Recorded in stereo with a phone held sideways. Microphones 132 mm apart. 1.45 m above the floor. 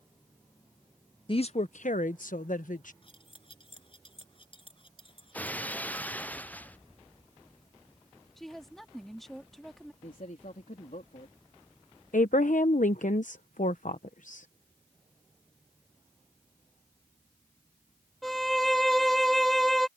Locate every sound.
1.3 s a woman speaking: 40° left (ahead or behind); by 2.9 s 80° left
3.0 s cutlery clinking: 40° left (ahead or behind)
5.3 s breaking glass: 10° left (ahead or behind)
8.4 s a woman speaking: 5° left (ahead or behind)
10.0 s a man speaking: 85° left
12.1 s a woman speaking: 75° left (ahead or behind)
18.2 s a violin: centre (ahead or behind)